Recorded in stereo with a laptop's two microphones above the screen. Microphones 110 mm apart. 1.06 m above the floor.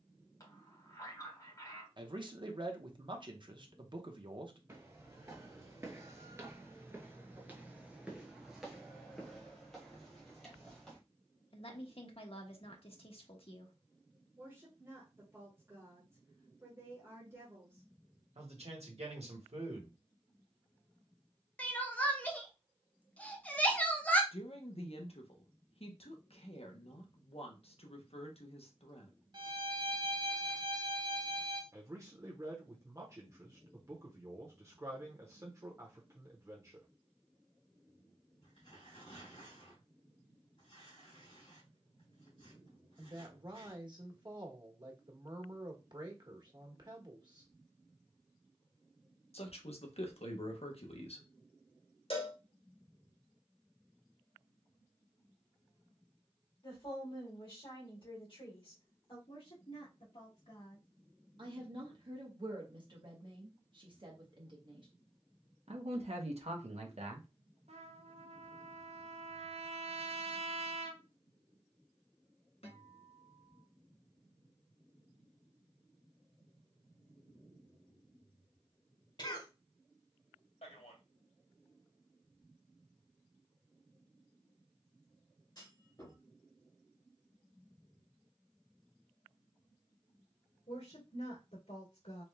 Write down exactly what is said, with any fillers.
I've recently read with much interest a book of yours. And let me think my love is not distasteful to you. Worship not the false gods, for they are devils. How's the chance of getting some food? They don't love me! They don't love- During the interval, he took care not once to refer to his threat. I've recently read with much interest a book of yours describing a Central African adventure. That rise and fall like the murmur of breakers on pebbles. Such was the fifth labor of Hercules. The full moon was shining through the trees. Worship not the false gods. I have not heard a word, Mister Redmayne, she said with indignation. I won't have you talking like that. Second one. Worship not the false god.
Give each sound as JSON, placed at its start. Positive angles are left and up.
{"t": 0.4, "sound": "a man speaking", "side_deg": 30, "distance_m": 3.0}
{"t": 2.0, "sound": "a man speaking", "side_deg": -45, "distance_m": 0.8}
{"t": 4.7, "sound": "footsteps", "side_deg": -25, "distance_m": 1.7}
{"t": 11.5, "sound": "a woman speaking", "side_deg": 60, "distance_m": 0.9}
{"t": 14.4, "sound": "a woman speaking", "side_deg": -25, "distance_m": 1.3}
{"t": 18.4, "sound": "a man speaking", "side_deg": -70, "distance_m": 1.3}
{"t": 21.6, "sound": "crying", "side_deg": 10, "distance_m": 0.7}
{"t": 24.3, "sound": "a woman speaking", "side_deg": 65, "distance_m": 0.8}
{"t": 29.3, "sound": "a violin", "side_deg": -45, "distance_m": 0.8}
{"t": 31.7, "sound": "a man speaking", "side_deg": -30, "distance_m": 0.8}
{"t": 38.4, "sound": "tearing paper", "side_deg": 55, "distance_m": 2.5}
{"t": 43.0, "sound": "a woman speaking", "side_deg": -40, "distance_m": 1.3}
{"t": 49.3, "sound": "a man speaking", "side_deg": 65, "distance_m": 0.8}
{"t": 52.1, "sound": "a cowbell", "side_deg": 60, "distance_m": 1.3}
{"t": 56.6, "sound": "a woman speaking", "side_deg": 50, "distance_m": 2.5}
{"t": 59.3, "sound": "a woman speaking", "side_deg": 75, "distance_m": 1.1}
{"t": 61.4, "sound": "a woman speaking", "side_deg": -50, "distance_m": 1.1}
{"t": 65.7, "sound": "a man speaking", "side_deg": -70, "distance_m": 0.8}
{"t": 67.7, "sound": "a trumpet", "side_deg": -75, "distance_m": 0.9}
{"t": 72.6, "sound": "a guitar", "side_deg": 75, "distance_m": 2.0}
{"t": 79.2, "sound": "a cough", "side_deg": 40, "distance_m": 1.1}
{"t": 80.6, "sound": "a man speaking", "side_deg": 75, "distance_m": 2.5}
{"t": 85.5, "sound": "a clunk", "side_deg": 40, "distance_m": 2.5}
{"t": 90.7, "sound": "a woman speaking", "side_deg": 80, "distance_m": 2.0}